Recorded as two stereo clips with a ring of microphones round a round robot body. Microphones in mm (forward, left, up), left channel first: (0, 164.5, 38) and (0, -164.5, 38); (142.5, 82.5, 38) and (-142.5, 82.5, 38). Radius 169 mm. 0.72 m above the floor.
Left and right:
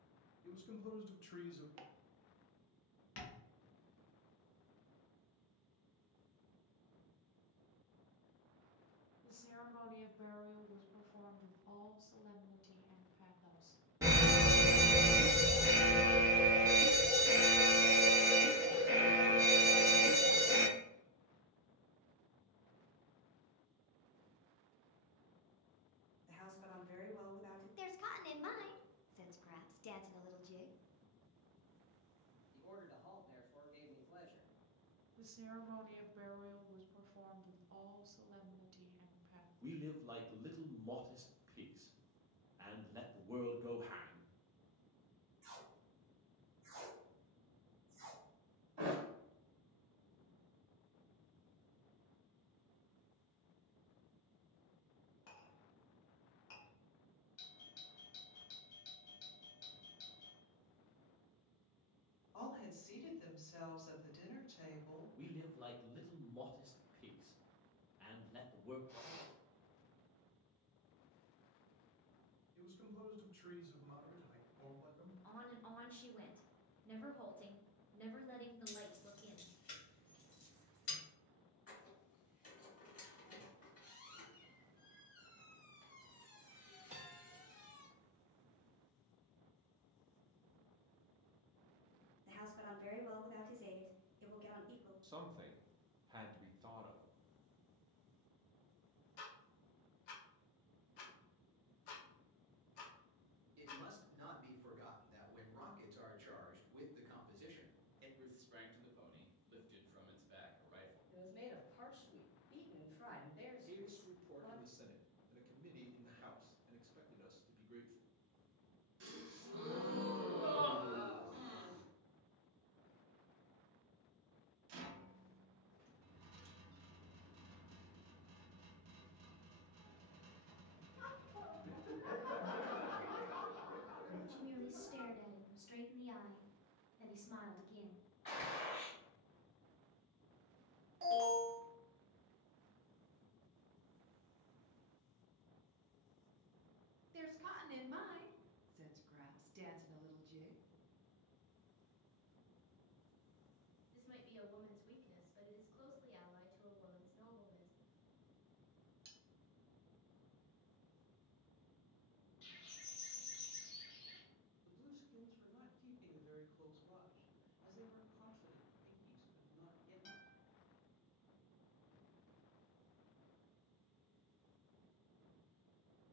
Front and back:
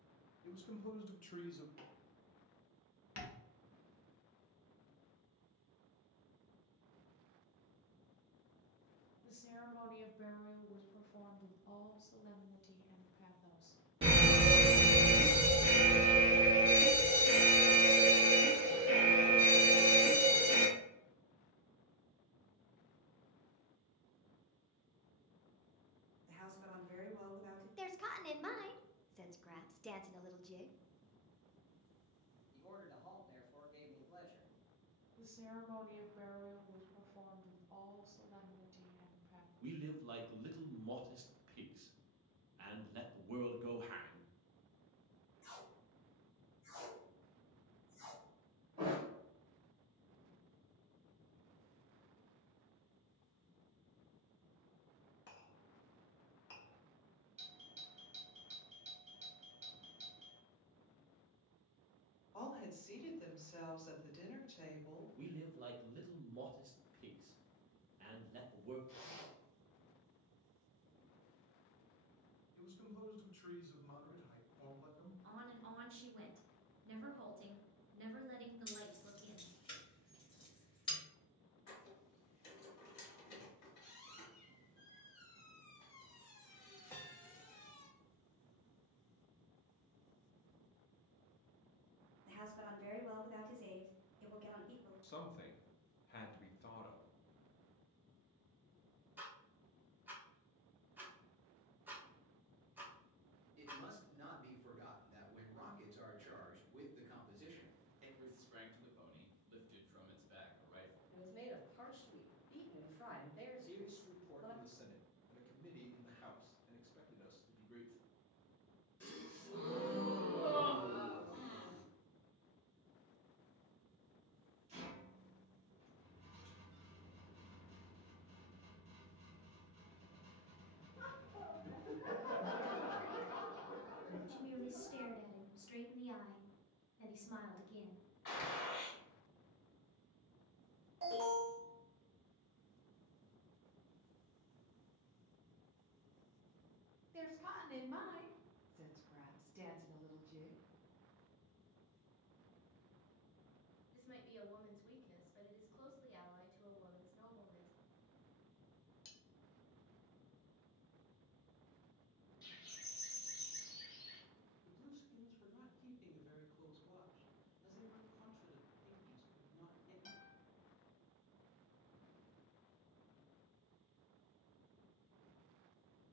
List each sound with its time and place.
0.4 s a man speaking: 25° left, 0.9 m; by 1.7 s 80° left, 0.6 m
1.8 s chopping: 115° right, 0.5 m
3.2 s tapping: 40° left, 0.9 m
9.2 s a woman speaking: 50° left, 0.8 m
14.0 s a fire alarm: 155° right, 1.4 m
26.3 s a woman speaking: straight behind, 1.7 m
27.8 s a woman speaking: 90° left, 0.6 m
32.5 s a man speaking: 70° left, 1.4 m
35.2 s a woman speaking: 105° right, 0.5 m
39.6 s a man speaking: 170° right, 0.7 m
45.4 s tape being pulled: 40° right, 0.8 m
48.8 s a thud: 105° right, 1.2 m
55.3 s a clink: 55° left, 1.3 m
57.4 s a doorbell: 120° left, 1.4 m
62.3 s a woman speaking: 65° left, 1.9 m
65.2 s a man speaking: 175° right, 0.7 m
68.9 s a zipper: 10° left, 1.3 m
72.5 s a man speaking: 25° left, 1.8 m
75.2 s a woman speaking: 175° left, 0.9 m
78.7 s keys jangling: 75° left, 1.6 m
81.7 s a squeak: 20° left, 1.8 m
86.9 s a bell: 65° right, 0.7 m
92.3 s a woman speaking: 135° right, 1.0 m
95.0 s a man speaking: 20° right, 0.6 m
99.2 s ticking: 95° left, 0.8 m
103.6 s a man speaking: 115° right, 1.1 m
108.2 s a man speaking: 145° right, 1.0 m
111.1 s a man speaking: 40° left, 1.6 m
113.5 s a man speaking: 75° right, 0.9 m
119.0 s a gasp: 80° right, 1.1 m
124.7 s a rattle: 105° right, 0.6 m
131.0 s laughter: 75° left, 0.8 m
134.3 s a woman speaking: 35° left, 1.2 m
138.2 s a gunshot: 20° left, 1.5 m
141.0 s an alarm: 125° right, 1.9 m
147.1 s a woman speaking: 100° right, 0.6 m
153.9 s a woman speaking: 50° left, 1.7 m
159.1 s cutlery clinking: 25° right, 0.6 m
162.4 s a bird: 75° left, 1.5 m
164.7 s a woman speaking: 60° left, 1.7 m
170.1 s a guitar: 65° left, 1.1 m